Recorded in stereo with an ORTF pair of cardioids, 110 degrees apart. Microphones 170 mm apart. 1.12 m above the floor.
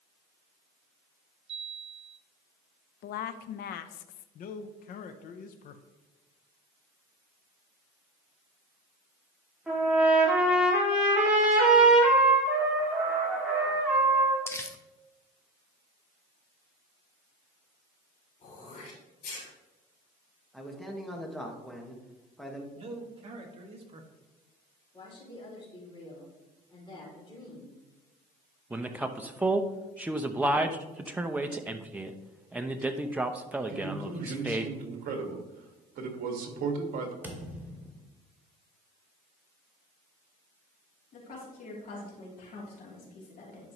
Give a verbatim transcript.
Black masks. No character is perfect. I was standing on the dock when, by the... No character is perfect. Why should the others be real, and that a dream? When the cup was full, she was obliged to turn away to empty it, and the deadly drops fell again on Loki's face. Incredible that it was supported by the... The prosecutor positively pounced on this piece of evidence.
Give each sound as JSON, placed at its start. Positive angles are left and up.
{"t": 1.5, "sound": "a chime", "azimuth_deg": -35, "distance_m": 1.4}
{"t": 3.0, "sound": "a woman speaking", "azimuth_deg": 65, "distance_m": 0.6}
{"t": 4.3, "sound": "a man speaking", "azimuth_deg": 60, "distance_m": 0.7}
{"t": 9.7, "sound": "a trumpet", "azimuth_deg": -5, "distance_m": 2.0}
{"t": 14.5, "sound": "crumpling", "azimuth_deg": 15, "distance_m": 0.8}
{"t": 18.4, "sound": "throat clearing", "azimuth_deg": 50, "distance_m": 3.0}
{"t": 20.5, "sound": "a man speaking", "azimuth_deg": 0, "distance_m": 1.5}
{"t": 22.8, "sound": "a man speaking", "azimuth_deg": -35, "distance_m": 1.5}
{"t": 24.9, "sound": "a woman speaking", "azimuth_deg": 30, "distance_m": 3.0}
{"t": 28.7, "sound": "a man speaking", "azimuth_deg": -10, "distance_m": 0.7}
{"t": 33.7, "sound": "a man speaking", "azimuth_deg": -60, "distance_m": 1.7}
{"t": 37.2, "sound": "a thud", "azimuth_deg": -10, "distance_m": 2.0}
{"t": 41.1, "sound": "a woman speaking", "azimuth_deg": 55, "distance_m": 3.0}